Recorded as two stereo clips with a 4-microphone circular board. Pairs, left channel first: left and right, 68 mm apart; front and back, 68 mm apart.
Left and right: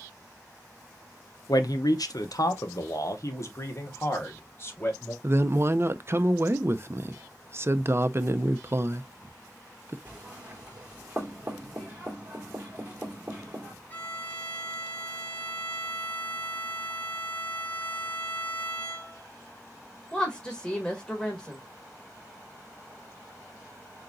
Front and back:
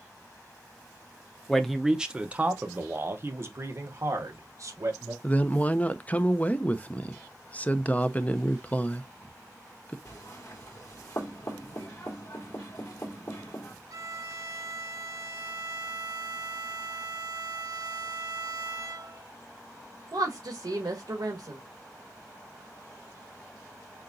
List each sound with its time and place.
1.5 s a man speaking: 85° left, 0.8 m; by 5.1 s 145° left, 2 m
5.2 s a woman speaking: 60° right, 0.5 m
10.1 s knocking: 25° right, 3 m
13.9 s a violin: 150° left, 1.7 m
20.1 s a woman speaking: 165° left, 1.7 m